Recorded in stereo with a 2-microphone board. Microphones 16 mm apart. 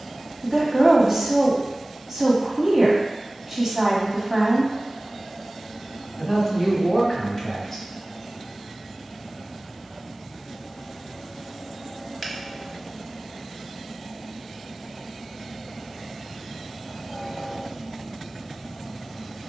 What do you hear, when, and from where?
0.4 s a woman speaking: 30° right (ahead or behind), 1.2 m
6.2 s a man speaking: 25° left (ahead or behind), 1.5 m
12.2 s a finger snap: centre (ahead or behind), 0.7 m